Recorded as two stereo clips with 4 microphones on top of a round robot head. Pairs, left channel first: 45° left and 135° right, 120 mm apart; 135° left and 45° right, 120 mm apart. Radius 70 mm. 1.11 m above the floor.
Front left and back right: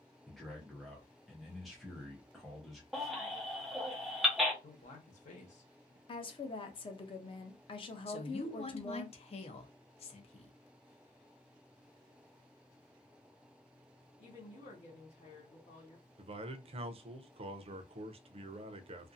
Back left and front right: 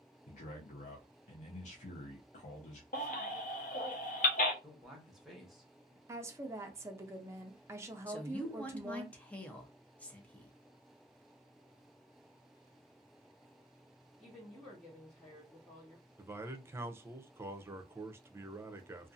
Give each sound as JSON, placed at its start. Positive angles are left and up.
{"t": 0.3, "sound": "a man speaking", "azimuth_deg": 135, "distance_m": 0.7}
{"t": 2.9, "sound": "a baby crying", "azimuth_deg": 135, "distance_m": 0.7}
{"t": 4.6, "sound": "a man speaking", "azimuth_deg": 45, "distance_m": 1.1}
{"t": 6.1, "sound": "a woman speaking", "azimuth_deg": 15, "distance_m": 0.7}
{"t": 8.1, "sound": "a woman speaking", "azimuth_deg": 60, "distance_m": 0.7}
{"t": 14.2, "sound": "a woman speaking", "azimuth_deg": 55, "distance_m": 1.1}
{"t": 16.2, "sound": "a man speaking", "azimuth_deg": -110, "distance_m": 0.5}